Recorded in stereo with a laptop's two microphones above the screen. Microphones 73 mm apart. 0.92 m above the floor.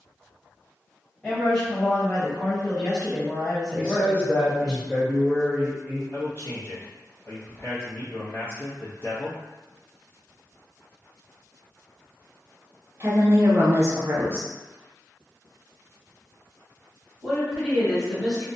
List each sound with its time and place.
1.2 s a woman speaking: 5° left (ahead or behind), 1.4 m
3.8 s a man speaking: 15° right (ahead or behind), 0.9 m
6.1 s a man speaking: 30° left (ahead or behind), 0.8 m
13.0 s a woman speaking: 35° right (ahead or behind), 0.7 m
17.2 s a woman speaking: 15° right (ahead or behind), 1.5 m